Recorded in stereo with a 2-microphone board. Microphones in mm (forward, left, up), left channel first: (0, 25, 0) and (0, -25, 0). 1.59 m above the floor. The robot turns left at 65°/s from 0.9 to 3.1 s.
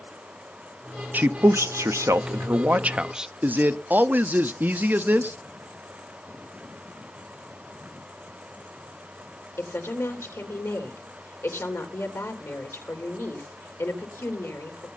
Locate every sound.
1.1 s a man speaking: 35° right, 0.6 m; by 3.3 s 165° right, 0.6 m
3.4 s a man speaking: 40° right (ahead or behind), 0.6 m
9.6 s a woman speaking: 80° left, 3 m